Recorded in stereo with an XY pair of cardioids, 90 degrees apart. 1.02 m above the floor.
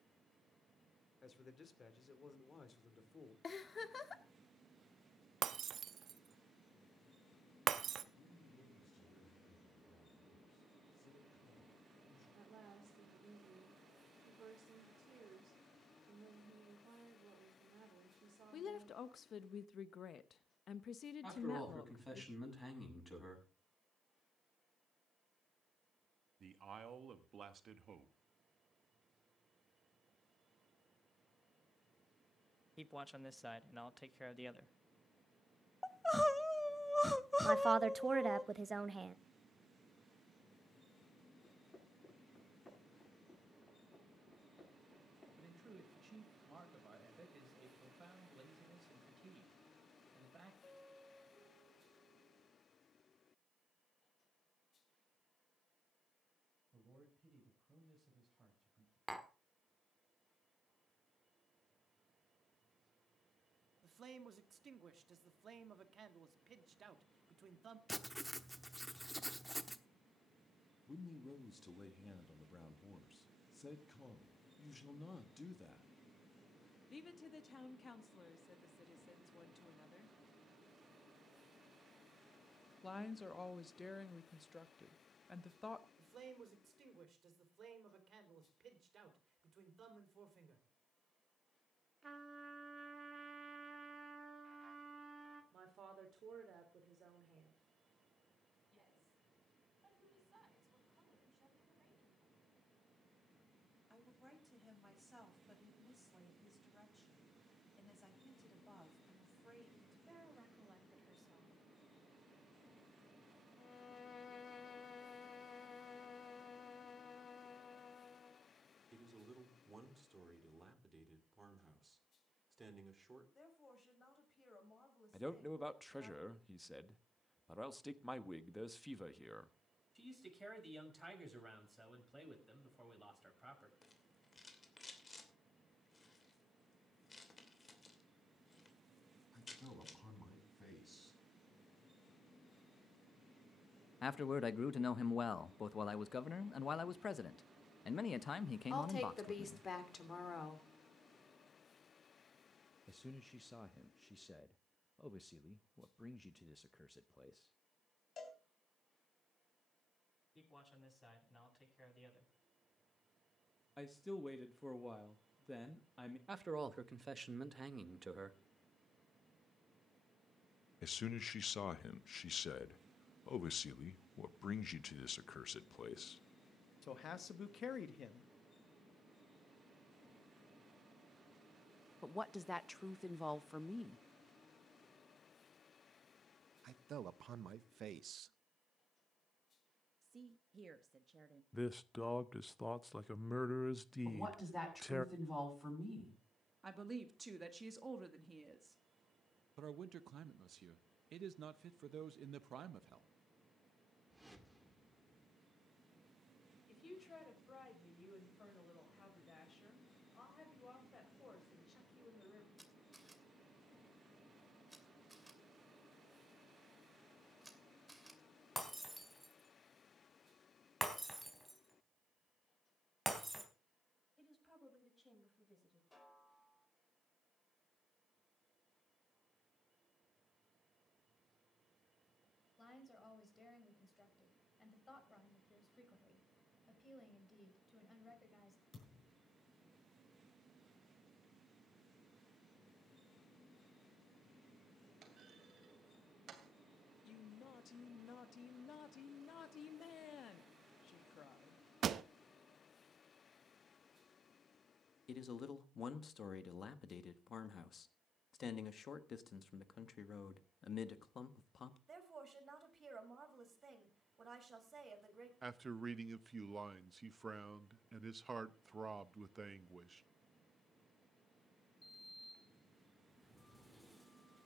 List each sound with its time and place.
1.2 s a man speaking: 40° left, 2.5 m
3.4 s a giggle: 45° left, 1.2 m
5.4 s breaking glass: 65° right, 0.9 m
8.1 s a man speaking: 60° left, 6.5 m
12.3 s a woman speaking: 60° right, 2.5 m
18.5 s a woman speaking: 65° left, 0.8 m
21.2 s a man speaking: 10° left, 7.5 m
26.4 s a man speaking: 60° right, 1.6 m
32.8 s a man speaking: straight ahead, 0.8 m
35.8 s crying: 10° left, 0.8 m
37.4 s a woman speaking: 30° right, 0.9 m
41.4 s footsteps: 30° left, 9.5 m
45.4 s a man speaking: 35° right, 5.5 m
50.6 s a piano: 35° left, 5.5 m
56.7 s a man speaking: 25° right, 4.5 m
59.1 s tapping: 5° right, 1.7 m
63.8 s a man speaking: 55° right, 1.7 m
67.9 s writing: straight ahead, 1.1 m
70.9 s a man speaking: 25° left, 1.6 m
76.9 s a woman speaking: 40° left, 1.8 m
82.8 s a woman speaking: 25° left, 1.1 m
86.0 s a man speaking: 60° right, 4 m
92.0 s a trumpet: 30° right, 2.5 m
95.5 s a woman speaking: 65° right, 3 m
98.7 s a woman speaking: 30° right, 8 m
103.9 s a woman speaking: 5° left, 7 m
110.1 s a woman speaking: 15° right, 5.5 m
113.6 s a violin: 50° left, 0.8 m
118.9 s a man speaking: 25° right, 3 m
123.3 s a woman speaking: 35° left, 6.5 m
125.1 s a man speaking: 5° left, 1.2 m
129.9 s a man speaking: 5° right, 6.5 m
133.8 s a rattle: 30° left, 3 m
139.3 s a man speaking: 5° left, 8 m
144.0 s a man speaking: 45° left, 0.6 m
148.7 s a woman speaking: 45° left, 2.5 m
152.9 s a man speaking: 15° left, 0.6 m
158.2 s a cowbell: 55° left, 3.5 m
160.3 s a man speaking: 20° left, 8.5 m
163.8 s a man speaking: 10° left, 1.3 m
166.3 s a man speaking: 35° right, 1.2 m
170.8 s a man speaking: 60° left, 0.6 m
176.8 s a man speaking: 65° left, 1.3 m
182.0 s a woman speaking: 15° left, 0.6 m
186.6 s a man speaking: 70° right, 0.5 m
190.0 s a woman speaking: 40° right, 1.1 m
191.5 s a man speaking: 15° left, 0.6 m
194.1 s a woman speaking: 15° left, 8 m
196.6 s a woman speaking: 30° right, 1.7 m
199.6 s a man speaking: 70° right, 0.7 m
204.1 s a whoosh: 5° right, 2.5 m
206.7 s a woman speaking: 40° left, 5 m
212.6 s a camera shutter: 15° right, 2.5 m
218.6 s breaking glass: straight ahead, 3.5 m
224.2 s a woman speaking: 15° left, 8 m
225.9 s a snare drum: 20° left, 4.5 m
232.6 s a woman speaking: 25° left, 6 m
238.7 s a thud: 40° left, 6.5 m
245.0 s a clunk: 65° right, 2.5 m
247.1 s a woman speaking: 70° left, 1.2 m
251.8 s a pop: 65° right, 0.7 m
255.1 s a man speaking: 60° left, 1.4 m
261.9 s a woman speaking: 40° right, 5.5 m
265.4 s a man speaking: 35° right, 0.8 m
271.8 s a sliding door: 5° left, 2.5 m